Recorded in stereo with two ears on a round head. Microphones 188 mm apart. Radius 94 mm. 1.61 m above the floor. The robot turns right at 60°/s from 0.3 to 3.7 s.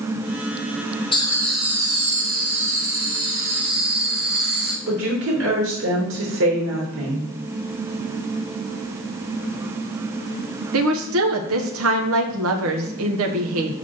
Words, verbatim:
But you can urge them to say nothing. They were still at this time like lovers in their behavior.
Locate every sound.
1.1 s laughter: 155° left, 1.9 m; by 4.8 s 50° right, 1.9 m
4.9 s a woman speaking: 60° right (ahead or behind), 3 m
10.7 s a woman speaking: 70° right (ahead or behind), 1.0 m